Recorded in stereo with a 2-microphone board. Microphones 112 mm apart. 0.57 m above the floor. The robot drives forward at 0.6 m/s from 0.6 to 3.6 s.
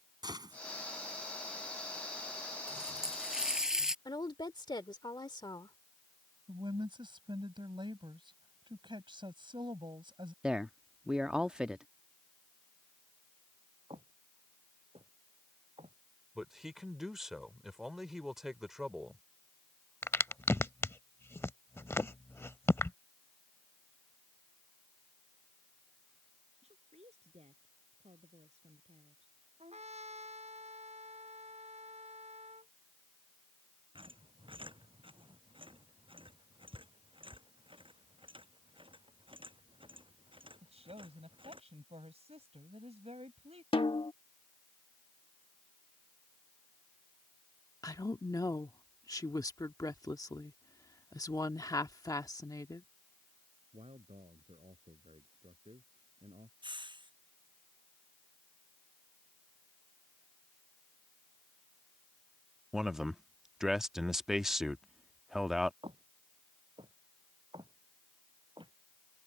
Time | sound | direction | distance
0.2 | a gunshot | 40° right (ahead or behind) | ?
2.7 | a running tap | 5° right (ahead or behind) | ?
4.0 | a woman speaking | 40° left (ahead or behind) | ?
6.5 | a woman speaking | 45° right (ahead or behind) | ?
10.4 | a man speaking | 10° right (ahead or behind) | ?
13.9 | footsteps | 55° right (ahead or behind) | ?
16.4 | a man speaking | 5° right (ahead or behind) | ?
20.0 | a crack | 25° left (ahead or behind) | ?
26.6 | a woman speaking | 75° right (ahead or behind) | ?
29.6 | a trumpet | 85° right | ?
34.0 | a squeak | 50° right (ahead or behind) | ?
40.6 | a woman speaking | 70° right (ahead or behind) | ?
43.7 | a snare drum | 55° left (ahead or behind) | ?
47.8 | a woman speaking | 35° left (ahead or behind) | ?
53.7 | a man speaking | 70° right (ahead or behind) | ?
56.6 | a hiss | 45° right (ahead or behind) | ?
62.7 | a man speaking | 5° right (ahead or behind) | ?
65.8 | footsteps | 60° right (ahead or behind) | ?